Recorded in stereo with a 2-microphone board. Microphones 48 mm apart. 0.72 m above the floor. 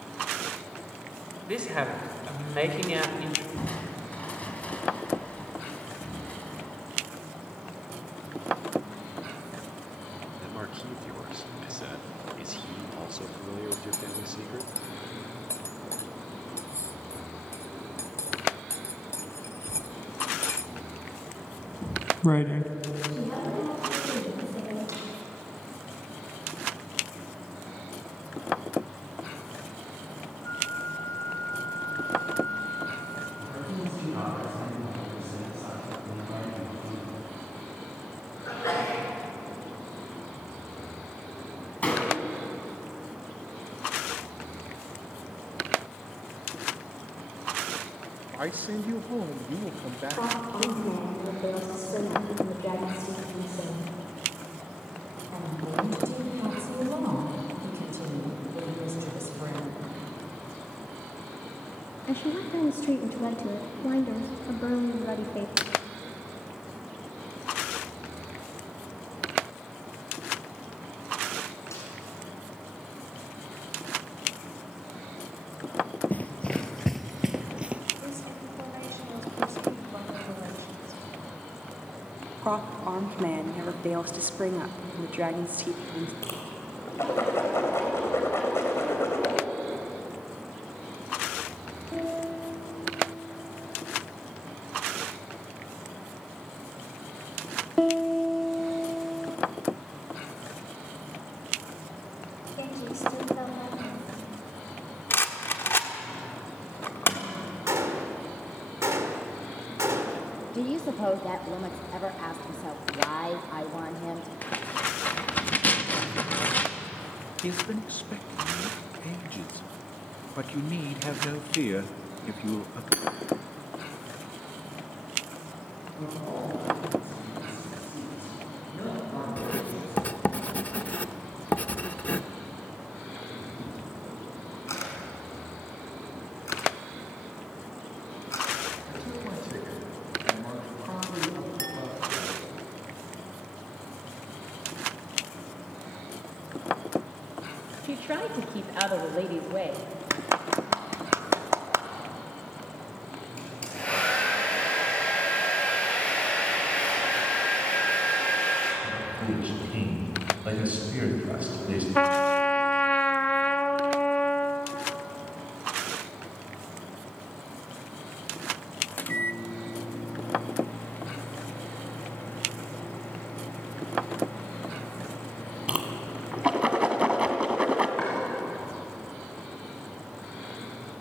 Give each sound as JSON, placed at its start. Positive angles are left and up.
{"t": 1.5, "sound": "a woman speaking", "side_deg": -20, "distance_m": 2.5}
{"t": 3.6, "sound": "crushing", "side_deg": 30, "distance_m": 2.5}
{"t": 10.4, "sound": "a man speaking", "side_deg": -20, "distance_m": 1.3}
{"t": 13.7, "sound": "cutlery clinking", "side_deg": 60, "distance_m": 0.5}
{"t": 19.7, "sound": "writing", "side_deg": 50, "distance_m": 1.1}
{"t": 23.1, "sound": "a woman speaking", "side_deg": 25, "distance_m": 6.0}
{"t": 24.9, "sound": "a snare drum", "side_deg": -85, "distance_m": 8.0}
{"t": 30.4, "sound": "a flute", "side_deg": 60, "distance_m": 1.9}
{"t": 33.4, "sound": "a man speaking", "side_deg": -60, "distance_m": 7.0}
{"t": 38.4, "sound": "a sneeze", "side_deg": 85, "distance_m": 8.0}
{"t": 41.8, "sound": "a door slam", "side_deg": 30, "distance_m": 5.0}
{"t": 48.3, "sound": "a man speaking", "side_deg": -35, "distance_m": 1.0}
{"t": 50.1, "sound": "a woman speaking", "side_deg": 70, "distance_m": 3.0}
{"t": 55.3, "sound": "a woman speaking", "side_deg": -60, "distance_m": 4.5}
{"t": 62.1, "sound": "a woman speaking", "side_deg": 50, "distance_m": 1.2}
{"t": 65.6, "sound": "a snare drum", "side_deg": -20, "distance_m": 0.7}
{"t": 71.7, "sound": "a snare drum", "side_deg": 70, "distance_m": 7.5}
{"t": 76.1, "sound": "running footsteps", "side_deg": 35, "distance_m": 1.1}
{"t": 78.0, "sound": "a woman speaking", "side_deg": -75, "distance_m": 3.0}
{"t": 82.4, "sound": "a woman speaking", "side_deg": -40, "distance_m": 1.2}
{"t": 86.2, "sound": "a whoosh", "side_deg": 65, "distance_m": 3.5}
{"t": 91.9, "sound": "a piano", "side_deg": -15, "distance_m": 9.5}
{"t": 97.8, "sound": "a piano", "side_deg": 5, "distance_m": 0.9}
{"t": 102.6, "sound": "a woman speaking", "side_deg": 80, "distance_m": 3.5}
{"t": 105.1, "sound": "a rattle", "side_deg": 55, "distance_m": 1.4}
{"t": 107.7, "sound": "a gunshot", "side_deg": -75, "distance_m": 1.8}
{"t": 110.5, "sound": "a woman speaking", "side_deg": 20, "distance_m": 0.8}
{"t": 114.4, "sound": "tearing paper", "side_deg": 35, "distance_m": 1.4}
{"t": 117.4, "sound": "a man speaking", "side_deg": 30, "distance_m": 0.6}
{"t": 122.9, "sound": "hammering", "side_deg": -50, "distance_m": 1.4}
{"t": 126.0, "sound": "a man speaking", "side_deg": 50, "distance_m": 8.0}
{"t": 129.4, "sound": "writing", "side_deg": 35, "distance_m": 0.7}
{"t": 133.4, "sound": "a camera shutter", "side_deg": 85, "distance_m": 3.5}
{"t": 138.9, "sound": "a man speaking", "side_deg": -25, "distance_m": 4.5}
{"t": 141.6, "sound": "a clink", "side_deg": 75, "distance_m": 1.2}
{"t": 147.8, "sound": "a woman speaking", "side_deg": -40, "distance_m": 1.1}
{"t": 150.1, "sound": "a clap", "side_deg": -70, "distance_m": 0.7}
{"t": 153.4, "sound": "a hair dryer", "side_deg": 25, "distance_m": 4.5}
{"t": 158.8, "sound": "a man speaking", "side_deg": -30, "distance_m": 5.0}
{"t": 161.9, "sound": "a trumpet", "side_deg": 30, "distance_m": 0.6}
{"t": 168.9, "sound": "a microwave", "side_deg": 40, "distance_m": 0.6}
{"t": 175.7, "sound": "a whoosh", "side_deg": -25, "distance_m": 1.8}
{"t": 178.0, "sound": "chopping", "side_deg": 30, "distance_m": 9.5}